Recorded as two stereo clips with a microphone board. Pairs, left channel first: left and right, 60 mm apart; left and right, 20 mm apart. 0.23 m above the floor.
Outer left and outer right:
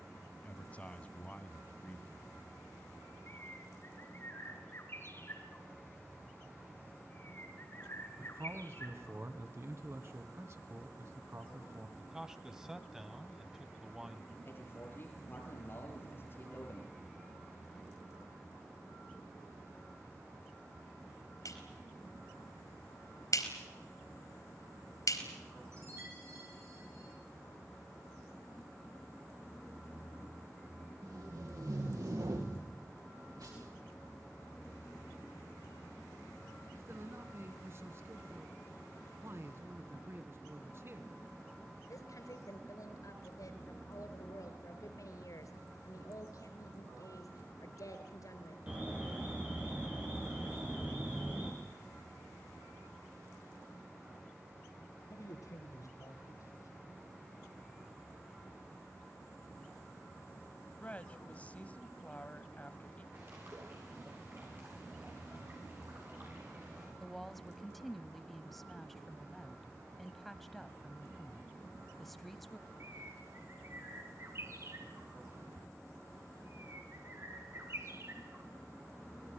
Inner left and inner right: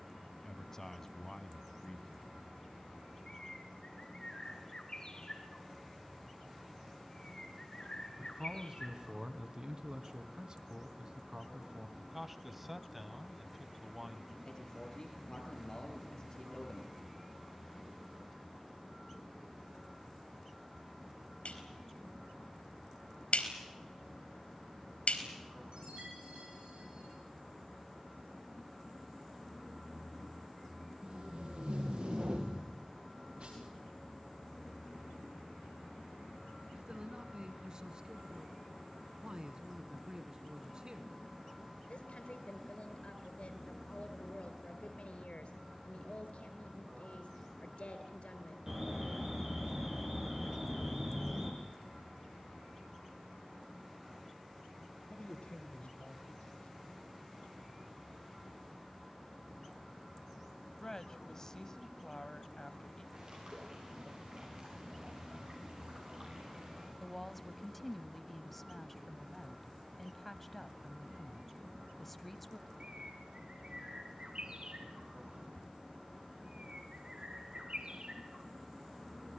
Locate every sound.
0.4 s a man speaking: 25° left (ahead or behind), 1.6 m
3.3 s a bird: 40° left (ahead or behind), 3.5 m
8.2 s a man speaking: 45° right (ahead or behind), 2 m
12.0 s a man speaking: 10° right (ahead or behind), 1.4 m
14.4 s a man speaking: 40° left (ahead or behind), 5 m
21.4 s a clap: 70° left (ahead or behind), 4 m
25.7 s a chime: 50° right (ahead or behind), 7.5 m
31.0 s tape being pulled: 85° right, 7.5 m
36.7 s a man speaking: 45° right (ahead or behind), 2 m
41.9 s a woman speaking: 70° left (ahead or behind), 3.5 m
48.7 s an alarm: 25° right (ahead or behind), 5.5 m
55.1 s a man speaking: 65° left (ahead or behind), 5 m
60.8 s a woman speaking: 25° left (ahead or behind), 1.2 m
63.1 s a bird: 40° right (ahead or behind), 8.5 m
67.0 s a woman speaking: 5° left (ahead or behind), 1.2 m
72.8 s a bird: 50° right (ahead or behind), 3 m